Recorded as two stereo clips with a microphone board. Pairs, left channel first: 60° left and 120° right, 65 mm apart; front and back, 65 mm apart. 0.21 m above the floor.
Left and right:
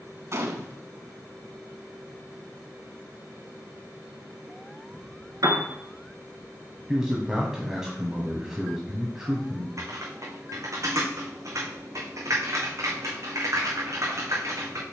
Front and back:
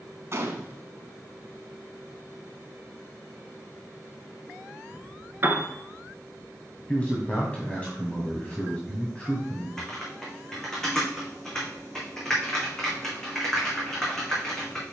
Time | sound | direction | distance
0.3 | a gunshot | 145° right | 1.1 m
5.4 | a piano | 130° right | 1.1 m
6.9 | a man speaking | 50° right | 1.6 m
9.8 | typing on a keyboard | 80° right | 2 m